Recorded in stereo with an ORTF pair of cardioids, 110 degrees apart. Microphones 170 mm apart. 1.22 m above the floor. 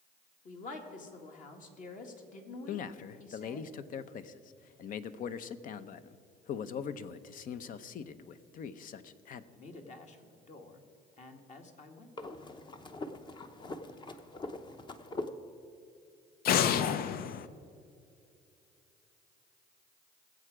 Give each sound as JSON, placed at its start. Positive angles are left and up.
{"t": 0.5, "sound": "a woman speaking", "azimuth_deg": 50, "distance_m": 2.0}
{"t": 2.7, "sound": "a man speaking", "azimuth_deg": 55, "distance_m": 0.7}
{"t": 9.5, "sound": "a man speaking", "azimuth_deg": 45, "distance_m": 1.7}
{"t": 12.2, "sound": "breathing", "azimuth_deg": 30, "distance_m": 0.9}
{"t": 16.4, "sound": "an explosion", "azimuth_deg": 65, "distance_m": 0.6}